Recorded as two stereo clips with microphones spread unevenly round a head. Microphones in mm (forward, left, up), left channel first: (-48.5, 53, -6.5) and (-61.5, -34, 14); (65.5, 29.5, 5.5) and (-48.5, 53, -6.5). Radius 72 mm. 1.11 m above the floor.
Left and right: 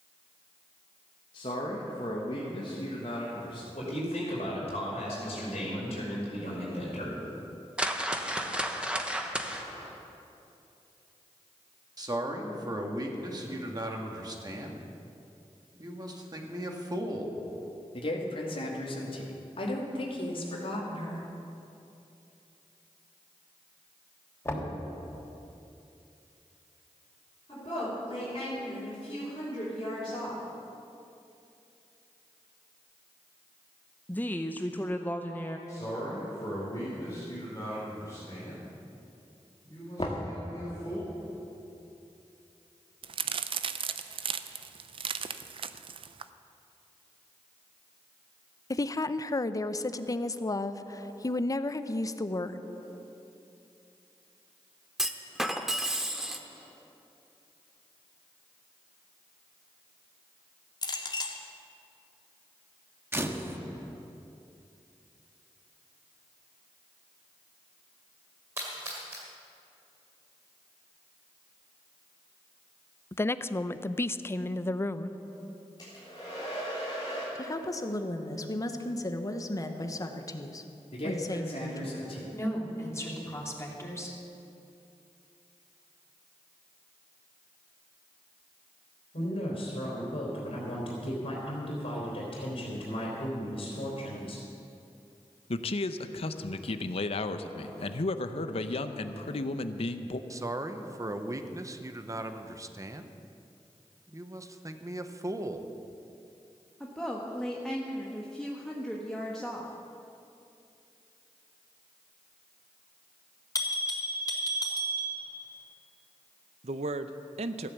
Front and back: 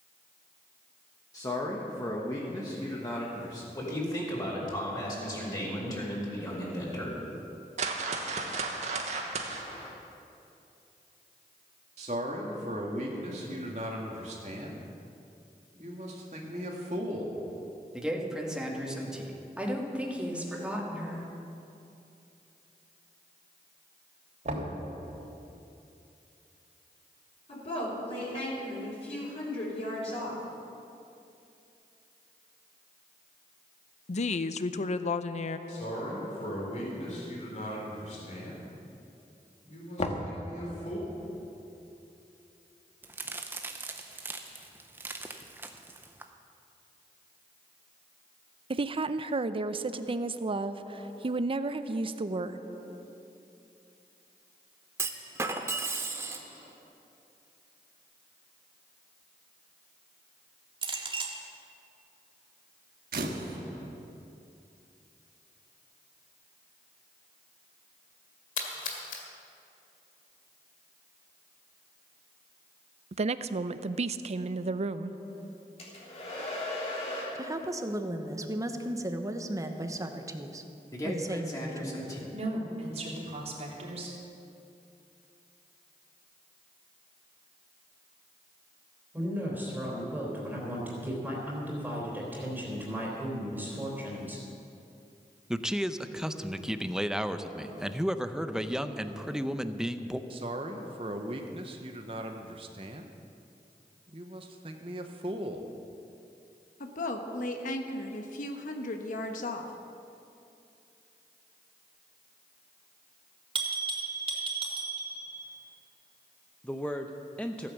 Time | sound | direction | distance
1.3 | a man speaking | 50° left | 1.6 m
3.7 | a man speaking | 45° left | 5.5 m
7.8 | a whoosh | straight behind | 1.2 m
12.0 | a man speaking | 145° right | 2.0 m
17.9 | a man speaking | 85° left | 2.5 m
19.6 | a woman speaking | 90° left | 3 m
24.4 | knocking | 145° left | 3.5 m
27.5 | a woman speaking | 25° left | 5 m
34.1 | a woman speaking | 10° left | 0.6 m
35.7 | a man speaking | 10° left | 4 m
40.0 | knocking | 20° left | 1.7 m
43.0 | a crack | 120° right | 0.5 m
48.7 | a woman speaking | 130° left | 0.6 m
55.0 | a clunk | 145° right | 0.7 m
60.8 | a clink | 125° left | 1.6 m
63.1 | a camera shutter | 160° right | 1.3 m
68.6 | a splash | 30° right | 2.0 m
73.1 | a woman speaking | 140° left | 0.5 m
75.8 | a hair dryer | 20° left | 3.5 m
77.3 | a woman speaking | 115° left | 1.1 m
80.9 | a man speaking | 50° left | 3 m
82.3 | a woman speaking | 140° left | 3 m
89.1 | a woman speaking | 95° left | 3.5 m
95.5 | a man speaking | 85° left | 0.7 m
100.3 | a man speaking | 155° right | 0.9 m
106.8 | a woman speaking | 5° right | 1.1 m
113.5 | a bell | 130° left | 3 m
116.6 | a man speaking | 95° right | 0.6 m